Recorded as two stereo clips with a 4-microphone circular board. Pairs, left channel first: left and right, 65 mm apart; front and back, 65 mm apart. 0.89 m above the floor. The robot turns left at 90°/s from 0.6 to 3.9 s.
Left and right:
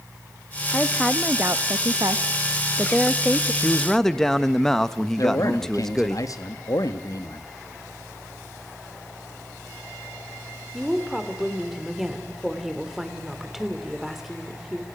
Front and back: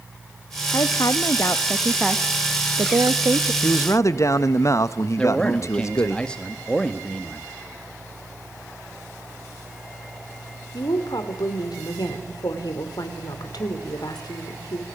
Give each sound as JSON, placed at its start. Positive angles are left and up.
{"t": 0.7, "sound": "a woman speaking", "azimuth_deg": 30, "distance_m": 0.8}
{"t": 3.6, "sound": "a man speaking", "azimuth_deg": 35, "distance_m": 1.0}
{"t": 5.2, "sound": "a man speaking", "azimuth_deg": 75, "distance_m": 1.7}
{"t": 10.7, "sound": "a woman speaking", "azimuth_deg": -5, "distance_m": 3.5}